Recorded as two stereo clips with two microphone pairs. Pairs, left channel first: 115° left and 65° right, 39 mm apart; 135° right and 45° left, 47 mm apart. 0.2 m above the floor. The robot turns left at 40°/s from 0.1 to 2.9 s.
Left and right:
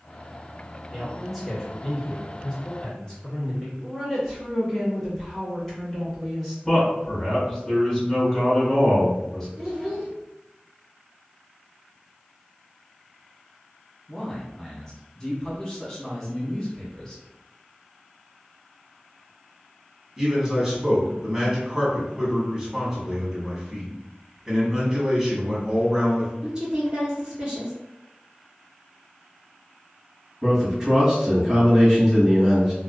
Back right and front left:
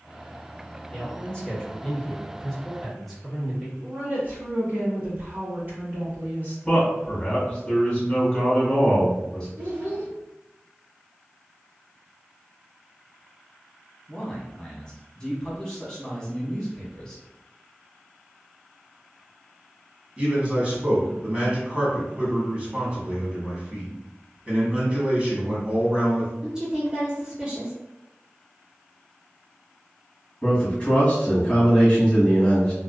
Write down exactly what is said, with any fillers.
The outlet schedule indicated that his full heavens covered the Run it through again with the power turned up, Leas. But perhaps there is no God at all, Callistus. Mm-hmm. Why, I asked, do you publish such lies in your newspapers? Even as I spoke, the magic carpet quivered responsively under my feet, and an undulation went all round the... Don't you think that is suspicious? Growth of trusts and combinations in the United States.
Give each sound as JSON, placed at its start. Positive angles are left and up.
{"t": 0.9, "sound": "a man speaking", "azimuth_deg": -140, "distance_m": 1.0}
{"t": 3.8, "sound": "a woman speaking", "azimuth_deg": 40, "distance_m": 1.3}
{"t": 6.7, "sound": "a man speaking", "azimuth_deg": 175, "distance_m": 1.4}
{"t": 9.6, "sound": "a child speaking", "azimuth_deg": 35, "distance_m": 1.3}
{"t": 14.1, "sound": "a man speaking", "azimuth_deg": 165, "distance_m": 1.2}
{"t": 20.2, "sound": "a man speaking", "azimuth_deg": 5, "distance_m": 1.2}
{"t": 26.4, "sound": "a woman speaking", "azimuth_deg": -10, "distance_m": 1.1}
{"t": 30.4, "sound": "a man speaking", "azimuth_deg": -120, "distance_m": 1.4}